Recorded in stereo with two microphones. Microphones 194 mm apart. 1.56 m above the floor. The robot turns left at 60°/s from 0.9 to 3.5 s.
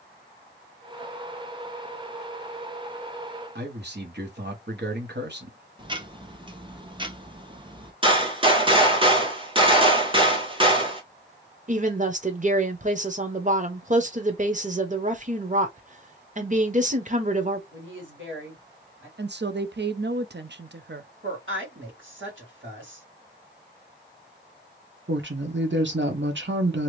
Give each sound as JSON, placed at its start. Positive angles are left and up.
{"t": 3.5, "sound": "a man speaking", "side_deg": -60, "distance_m": 1.2}
{"t": 5.8, "sound": "ticking", "side_deg": -25, "distance_m": 0.8}
{"t": 8.0, "sound": "a gunshot", "side_deg": -25, "distance_m": 1.2}
{"t": 11.7, "sound": "a woman speaking", "side_deg": -40, "distance_m": 0.8}
{"t": 17.7, "sound": "a woman speaking", "side_deg": -85, "distance_m": 1.9}
{"t": 19.2, "sound": "a woman speaking", "side_deg": -65, "distance_m": 0.5}
{"t": 21.2, "sound": "a woman speaking", "side_deg": -90, "distance_m": 1.7}
{"t": 25.1, "sound": "a woman speaking", "side_deg": -70, "distance_m": 1.0}